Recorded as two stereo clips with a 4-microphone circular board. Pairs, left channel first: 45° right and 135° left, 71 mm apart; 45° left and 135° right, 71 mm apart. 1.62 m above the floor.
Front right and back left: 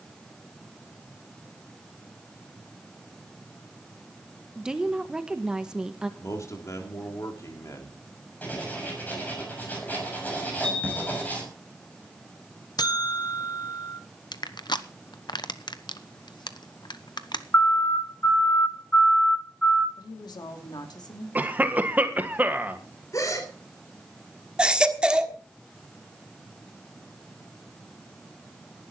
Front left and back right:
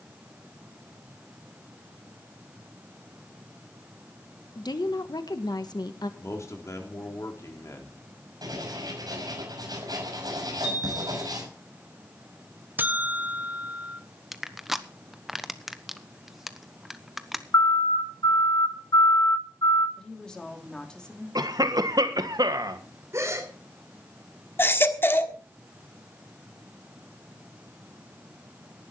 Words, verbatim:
Do you not recognize me? Uh, Most of them were working men. Have you resolved not to see him?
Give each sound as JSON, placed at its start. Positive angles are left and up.
{"t": 4.5, "sound": "a woman speaking", "azimuth_deg": 55, "distance_m": 1.4}
{"t": 6.2, "sound": "a man speaking", "azimuth_deg": 0, "distance_m": 3.5}
{"t": 8.4, "sound": "writing", "azimuth_deg": -110, "distance_m": 6.5}
{"t": 10.6, "sound": "a chime", "azimuth_deg": 35, "distance_m": 6.5}
{"t": 12.8, "sound": "a buzzer", "azimuth_deg": -70, "distance_m": 1.2}
{"t": 14.3, "sound": "crushing", "azimuth_deg": -50, "distance_m": 1.0}
{"t": 17.5, "sound": "a siren", "azimuth_deg": 10, "distance_m": 2.5}
{"t": 20.0, "sound": "a woman speaking", "azimuth_deg": -35, "distance_m": 3.0}
{"t": 21.4, "sound": "a cough", "azimuth_deg": -160, "distance_m": 1.6}
{"t": 23.1, "sound": "a gasp", "azimuth_deg": -85, "distance_m": 3.5}
{"t": 24.6, "sound": "a baby crying", "azimuth_deg": 65, "distance_m": 1.3}